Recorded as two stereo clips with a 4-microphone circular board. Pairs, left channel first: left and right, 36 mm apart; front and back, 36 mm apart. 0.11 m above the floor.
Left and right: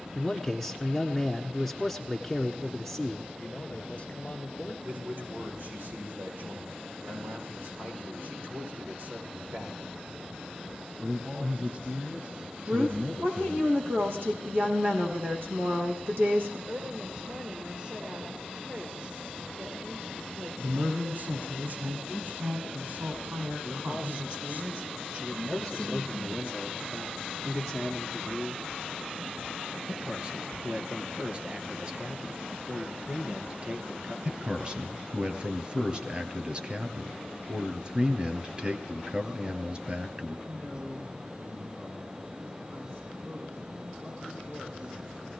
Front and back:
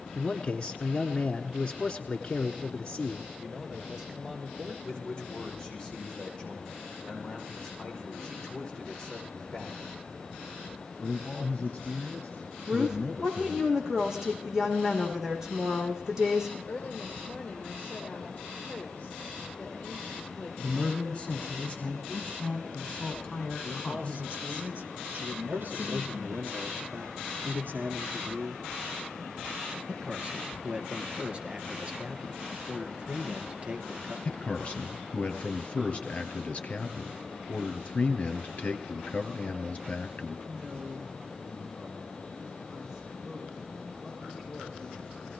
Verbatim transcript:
In one case, a young man who was forcibly carried over the sea. You know that has come on report. With which word she seized that joint, and laughing tightly, she twisted it suddenly back and forth. From all his experience, he would Ruth, never why can't you forget. and the girls take the young men over there tomorrow? The day's Early next morning, we set out on a cruise. Day, The murderer said to this man each had a salt fire In all his caught. experience, she would never Next to forget open the window of the bath and examine the view. Kit Carson, who had from the first acted as captain, ordered three men to take to the cover. Kit Carson, who had from the first acted as captain, ordered three men to take the recovered animals back to the. No.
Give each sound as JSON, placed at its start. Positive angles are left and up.
{"t": 0.1, "sound": "a man speaking", "azimuth_deg": 0, "distance_m": 1.3}
{"t": 3.4, "sound": "a man speaking", "azimuth_deg": 115, "distance_m": 1.7}
{"t": 4.8, "sound": "a man speaking", "azimuth_deg": -75, "distance_m": 7.0}
{"t": 11.0, "sound": "a man speaking", "azimuth_deg": -55, "distance_m": 4.0}
{"t": 12.7, "sound": "a woman speaking", "azimuth_deg": -105, "distance_m": 5.5}
{"t": 16.7, "sound": "a woman speaking", "azimuth_deg": -65, "distance_m": 3.5}
{"t": 20.6, "sound": "a man speaking", "azimuth_deg": -60, "distance_m": 6.5}
{"t": 23.6, "sound": "a man speaking", "azimuth_deg": -140, "distance_m": 3.0}
{"t": 25.5, "sound": "a man speaking", "azimuth_deg": -165, "distance_m": 2.5}
{"t": 29.9, "sound": "a man speaking", "azimuth_deg": -140, "distance_m": 2.0}
{"t": 34.2, "sound": "a man speaking", "azimuth_deg": -40, "distance_m": 2.5}
{"t": 40.5, "sound": "a man speaking", "azimuth_deg": -105, "distance_m": 8.5}